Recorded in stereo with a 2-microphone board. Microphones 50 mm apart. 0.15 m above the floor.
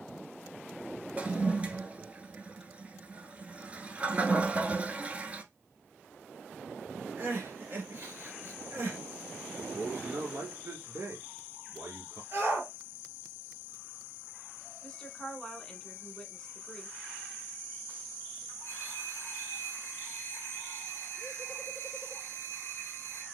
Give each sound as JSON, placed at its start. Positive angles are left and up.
{"t": 1.2, "sound": "a toilet flushing", "side_deg": -25, "distance_m": 0.9}
{"t": 7.2, "sound": "crying", "side_deg": -45, "distance_m": 3.0}
{"t": 9.6, "sound": "a man speaking", "side_deg": -55, "distance_m": 1.9}
{"t": 12.3, "sound": "a shout", "side_deg": -45, "distance_m": 3.0}
{"t": 14.8, "sound": "a woman speaking", "side_deg": 10, "distance_m": 1.2}
{"t": 18.6, "sound": "a phone ringing", "side_deg": -50, "distance_m": 2.5}